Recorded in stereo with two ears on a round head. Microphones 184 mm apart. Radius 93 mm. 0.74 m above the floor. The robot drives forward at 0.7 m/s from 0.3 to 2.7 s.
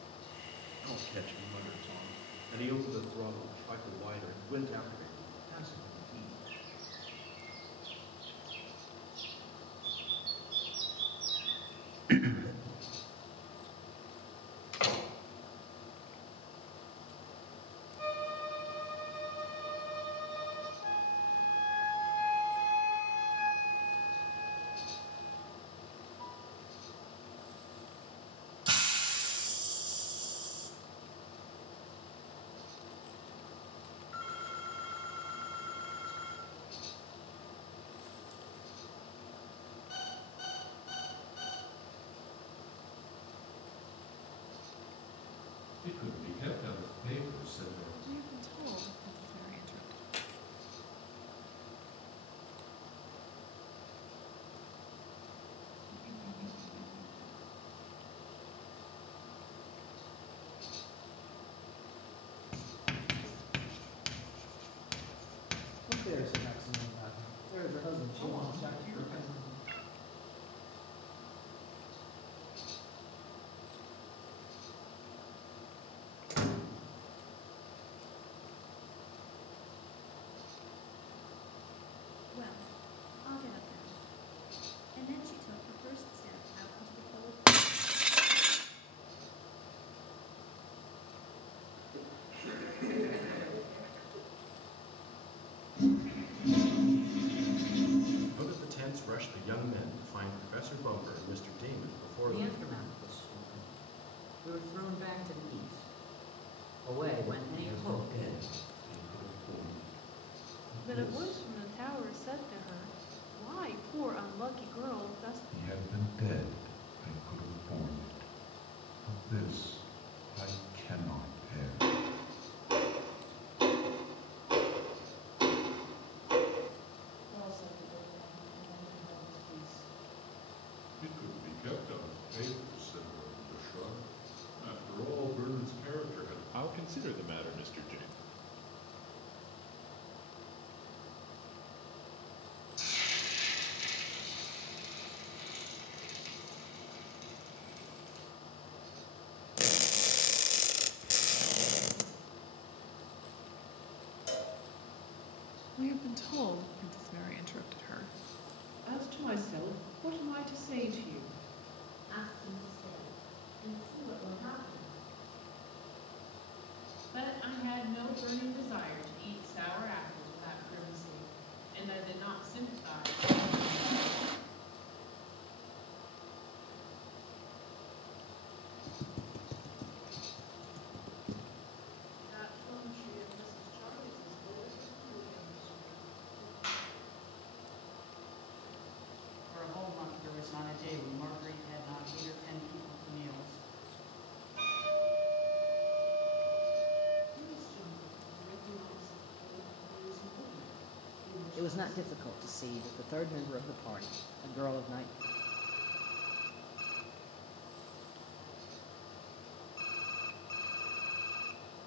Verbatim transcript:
I'll catch him, muttered Tom, and he opened the throttle a trifle wider and went after it, passing on the heat. It couldn't be kept out of the papers, said Bill. We've been told, Princess Mary interrupted. Look there, said Maximilian laughing. There is her husband changing his jacket for a peasant. Well, I'll get up now. And then she took her first step out into the cold. Out of the tents rushed the young men to find Professor Bumper and Mister Damon before them. The aftermath of the storm, we were thrown back to the east. Away went any hope dead they could have formed. But a voice from the tower said to her, "Why, poor unlucky girl, dost..." He had been dead, I could have borne it. But this I cannot bear. Well said the good man, and then he held his peace. It couldn't be kept out of the papers, said Bernard with a shrug. After all, Bernard's character had... I'll consider the matter, Mister Jing. We have been told, Princess Mary interrupted her. As to myself, what am I to say to you? Ask him to stay, and see what will happen. But I had no burning desire to eat sour apples without grimacing, and I did not sympathize. That plum tree of Missus Charlie's is older than the William tree. For a whole month there was not a day when Marguerite had not eight or ten people to meals. It was not difficult to see that the third member of the party, a girl of nineteen,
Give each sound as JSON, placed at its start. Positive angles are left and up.
{"t": 0.8, "sound": "a man speaking", "side_deg": -50, "distance_m": 1.4}
{"t": 6.5, "sound": "a bird", "side_deg": -50, "distance_m": 1.9}
{"t": 12.1, "sound": "throat clearing", "side_deg": -45, "distance_m": 0.6}
{"t": 14.7, "sound": "a door slam", "side_deg": 65, "distance_m": 2.0}
{"t": 18.0, "sound": "a violin", "side_deg": 5, "distance_m": 4.0}
{"t": 20.8, "sound": "a flute", "side_deg": 35, "distance_m": 1.7}
{"t": 26.2, "sound": "a piano", "side_deg": 0, "distance_m": 2.5}
{"t": 28.7, "sound": "a hiss", "side_deg": -25, "distance_m": 1.7}
{"t": 34.1, "sound": "a phone ringing", "side_deg": 80, "distance_m": 3.0}
{"t": 39.9, "sound": "an alarm clock", "side_deg": 85, "distance_m": 2.0}
{"t": 45.8, "sound": "a man speaking", "side_deg": 20, "distance_m": 6.0}
{"t": 48.0, "sound": "a woman speaking", "side_deg": -50, "distance_m": 0.8}
{"t": 50.1, "sound": "keys jangling", "side_deg": 30, "distance_m": 0.6}
{"t": 55.9, "sound": "laughter", "side_deg": -45, "distance_m": 2.5}
{"t": 62.5, "sound": "writing", "side_deg": 5, "distance_m": 0.6}
{"t": 65.9, "sound": "a man speaking", "side_deg": 25, "distance_m": 1.5}
{"t": 68.2, "sound": "a woman speaking", "side_deg": 10, "distance_m": 5.0}
{"t": 69.7, "sound": "a cat meowing", "side_deg": -50, "distance_m": 0.6}
{"t": 76.3, "sound": "a door slam", "side_deg": -60, "distance_m": 1.9}
{"t": 82.3, "sound": "a woman speaking", "side_deg": 40, "distance_m": 1.3}
{"t": 87.5, "sound": "breaking glass", "side_deg": -5, "distance_m": 0.5}
{"t": 91.8, "sound": "laughter", "side_deg": -50, "distance_m": 1.5}
{"t": 95.8, "sound": "a toilet flushing", "side_deg": 35, "distance_m": 5.5}
{"t": 98.4, "sound": "a man speaking", "side_deg": -60, "distance_m": 1.7}
{"t": 102.3, "sound": "a man speaking", "side_deg": -15, "distance_m": 2.0}
{"t": 107.5, "sound": "a man speaking", "side_deg": 40, "distance_m": 3.5}
{"t": 110.8, "sound": "a woman speaking", "side_deg": 0, "distance_m": 1.7}
{"t": 115.5, "sound": "a man speaking", "side_deg": 10, "distance_m": 3.0}
{"t": 121.8, "sound": "ticking", "side_deg": -25, "distance_m": 0.6}
{"t": 127.3, "sound": "a woman speaking", "side_deg": 30, "distance_m": 4.5}
{"t": 131.0, "sound": "a man speaking", "side_deg": 40, "distance_m": 5.5}
{"t": 136.5, "sound": "a man speaking", "side_deg": -40, "distance_m": 0.7}
{"t": 142.8, "sound": "frying", "side_deg": 50, "distance_m": 6.0}
{"t": 149.6, "sound": "crushing", "side_deg": 40, "distance_m": 0.6}
{"t": 154.3, "sound": "a cowbell", "side_deg": 70, "distance_m": 3.0}
{"t": 155.8, "sound": "a woman speaking", "side_deg": 45, "distance_m": 0.9}
{"t": 158.9, "sound": "a woman speaking", "side_deg": -40, "distance_m": 2.0}
{"t": 162.1, "sound": "a woman speaking", "side_deg": 35, "distance_m": 4.0}
{"t": 167.1, "sound": "a woman speaking", "side_deg": 25, "distance_m": 4.0}
{"t": 173.1, "sound": "a splash", "side_deg": -25, "distance_m": 0.8}
{"t": 178.9, "sound": "footsteps", "side_deg": 55, "distance_m": 1.2}
{"t": 182.2, "sound": "a woman speaking", "side_deg": 60, "distance_m": 3.0}
{"t": 186.6, "sound": "a clap", "side_deg": 30, "distance_m": 4.0}
{"t": 189.5, "sound": "a man speaking", "side_deg": 5, "distance_m": 4.5}
{"t": 194.6, "sound": "a flute", "side_deg": -40, "distance_m": 0.8}
{"t": 197.3, "sound": "a woman speaking", "side_deg": 60, "distance_m": 3.0}
{"t": 201.6, "sound": "a man speaking", "side_deg": 15, "distance_m": 0.6}
{"t": 205.2, "sound": "typing on a keyboard", "side_deg": 15, "distance_m": 0.7}